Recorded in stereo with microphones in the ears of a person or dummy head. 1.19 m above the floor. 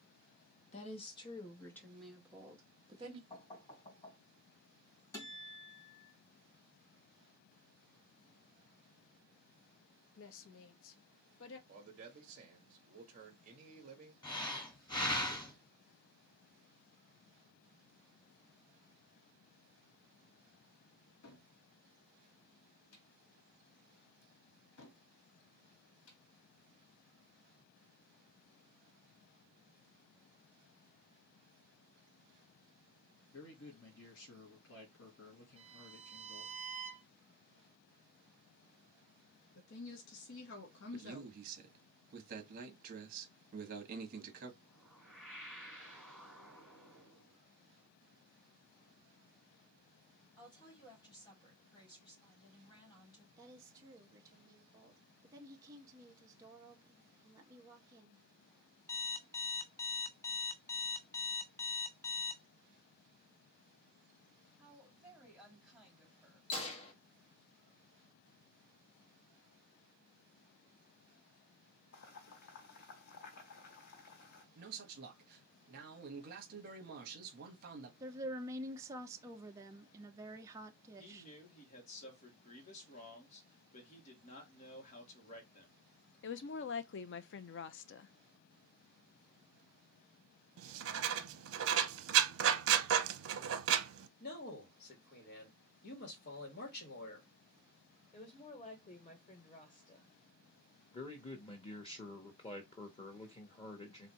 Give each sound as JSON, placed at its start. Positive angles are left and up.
{"t": 0.7, "sound": "a woman speaking", "side_deg": 40, "distance_m": 2.0}
{"t": 3.3, "sound": "knocking", "side_deg": 30, "distance_m": 3.0}
{"t": 5.1, "sound": "a guitar", "side_deg": 20, "distance_m": 3.0}
{"t": 10.2, "sound": "a woman speaking", "side_deg": 75, "distance_m": 1.2}
{"t": 11.7, "sound": "a man speaking", "side_deg": -35, "distance_m": 1.4}
{"t": 14.2, "sound": "breathing", "side_deg": 20, "distance_m": 1.3}
{"t": 21.2, "sound": "a cupboard door", "side_deg": 85, "distance_m": 1.8}
{"t": 33.3, "sound": "a man speaking", "side_deg": 75, "distance_m": 2.0}
{"t": 35.6, "sound": "a violin", "side_deg": -30, "distance_m": 2.0}
{"t": 39.5, "sound": "a woman speaking", "side_deg": 65, "distance_m": 1.6}
{"t": 40.9, "sound": "a man speaking", "side_deg": -50, "distance_m": 1.8}
{"t": 44.6, "sound": "a whoosh", "side_deg": 5, "distance_m": 3.5}
{"t": 50.4, "sound": "a woman speaking", "side_deg": 25, "distance_m": 3.0}
{"t": 53.4, "sound": "a woman speaking", "side_deg": -20, "distance_m": 1.6}
{"t": 58.9, "sound": "an alarm clock", "side_deg": 15, "distance_m": 0.6}
{"t": 64.6, "sound": "a woman speaking", "side_deg": 0, "distance_m": 3.0}
{"t": 66.5, "sound": "a gunshot", "side_deg": 35, "distance_m": 1.4}
{"t": 71.9, "sound": "boiling", "side_deg": 55, "distance_m": 1.4}
{"t": 74.5, "sound": "a man speaking", "side_deg": -55, "distance_m": 1.4}
{"t": 78.0, "sound": "a woman speaking", "side_deg": -15, "distance_m": 0.8}
{"t": 81.0, "sound": "a man speaking", "side_deg": 40, "distance_m": 2.5}
{"t": 86.2, "sound": "a woman speaking", "side_deg": 55, "distance_m": 0.5}
{"t": 90.6, "sound": "writing", "side_deg": -70, "distance_m": 0.6}
{"t": 94.2, "sound": "a man speaking", "side_deg": 50, "distance_m": 2.5}
{"t": 98.1, "sound": "a woman speaking", "side_deg": 35, "distance_m": 1.2}
{"t": 100.9, "sound": "a man speaking", "side_deg": 25, "distance_m": 0.8}